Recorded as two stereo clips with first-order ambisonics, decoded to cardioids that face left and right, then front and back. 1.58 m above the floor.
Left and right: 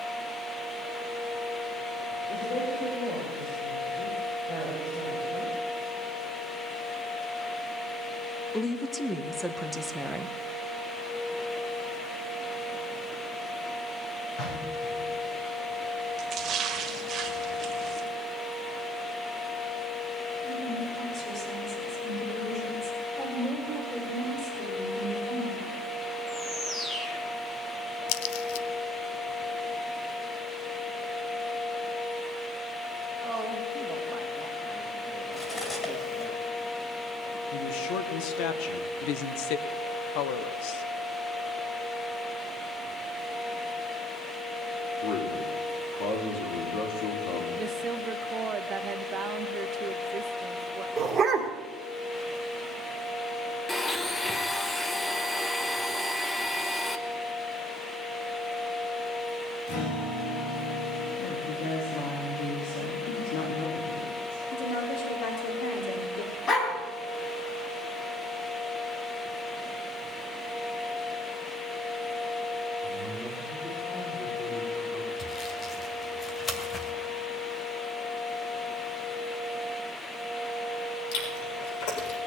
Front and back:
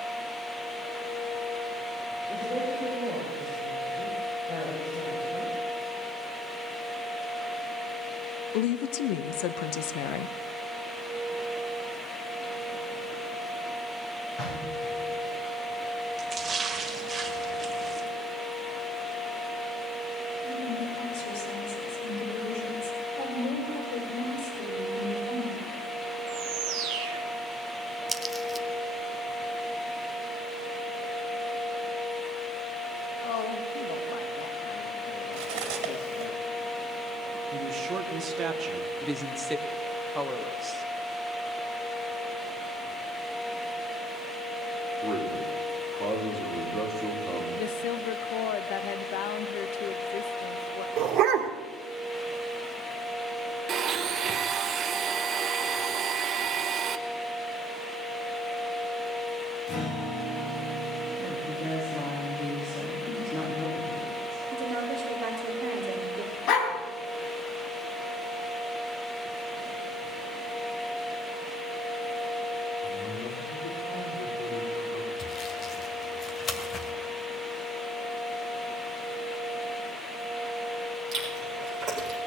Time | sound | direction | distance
2.3 | a woman speaking | 70° left | 5.5 m
8.5 | a woman speaking | 5° left | 0.7 m
14.4 | knocking | 55° left | 6.5 m
16.2 | a splash | 120° right | 1.5 m
20.4 | a woman speaking | 25° left | 5 m
26.3 | a bird | 160° left | 2 m
28.1 | a crack | 95° left | 0.6 m
33.2 | a woman speaking | 10° right | 2 m
35.3 | cutlery clinking | 160° left | 2.5 m
37.5 | a man speaking | 115° left | 1.4 m
39.0 | a woman speaking | 90° left | 0.9 m
45.0 | a man speaking | 85° left | 5 m
47.6 | a woman speaking | 25° right | 0.9 m
51.0 | a dog barking | 155° right | 1.8 m
53.7 | a blender | 160° left | 0.8 m
59.7 | a guitar | 70° left | 5.5 m
61.2 | a woman speaking | 70° left | 3 m
64.5 | a woman speaking | 105° left | 4 m
66.5 | a dog barking | 30° left | 3.5 m
72.8 | a man speaking | straight ahead | 3 m
75.2 | sawing | 40° left | 1.6 m
81.1 | chewing | 110° left | 4.5 m